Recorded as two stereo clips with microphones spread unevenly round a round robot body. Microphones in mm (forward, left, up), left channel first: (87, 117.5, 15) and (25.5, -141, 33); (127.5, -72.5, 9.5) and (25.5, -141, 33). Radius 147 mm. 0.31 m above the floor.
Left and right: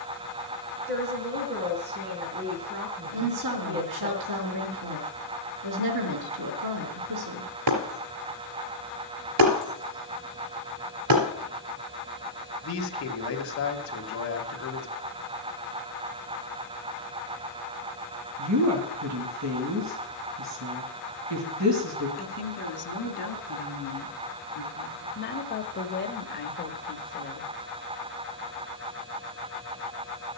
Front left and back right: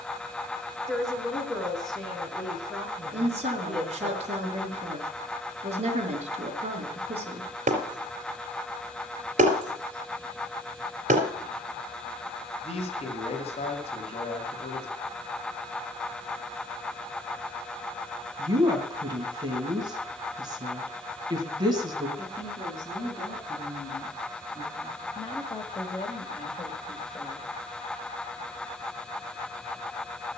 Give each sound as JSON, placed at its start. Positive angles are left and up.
{"t": 0.9, "sound": "a woman speaking", "azimuth_deg": -50, "distance_m": 5.0}
{"t": 3.1, "sound": "a woman speaking", "azimuth_deg": -105, "distance_m": 3.5}
{"t": 7.7, "sound": "breaking glass", "azimuth_deg": -125, "distance_m": 3.5}
{"t": 12.6, "sound": "a man speaking", "azimuth_deg": 50, "distance_m": 2.0}
{"t": 18.4, "sound": "a woman speaking", "azimuth_deg": -85, "distance_m": 3.0}
{"t": 22.2, "sound": "a woman speaking", "azimuth_deg": 75, "distance_m": 2.5}
{"t": 25.1, "sound": "a woman speaking", "azimuth_deg": 60, "distance_m": 1.3}